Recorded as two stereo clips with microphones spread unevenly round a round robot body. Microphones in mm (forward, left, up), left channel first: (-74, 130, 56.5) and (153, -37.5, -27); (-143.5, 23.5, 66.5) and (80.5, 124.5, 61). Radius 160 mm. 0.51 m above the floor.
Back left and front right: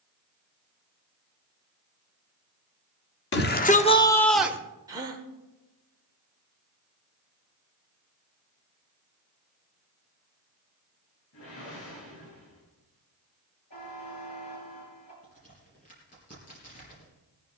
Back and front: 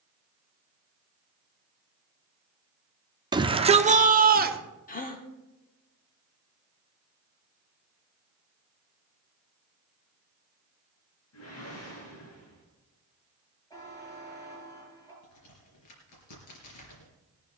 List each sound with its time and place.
3.3 s a shout: 90° left, 1.5 m; by 4.6 s 20° left, 1.4 m
4.9 s a gasp: 100° right, 1.2 m
11.3 s a whoosh: straight behind, 5 m
13.7 s a buzzer: 130° left, 7.5 m
15.2 s a crack: 150° right, 4 m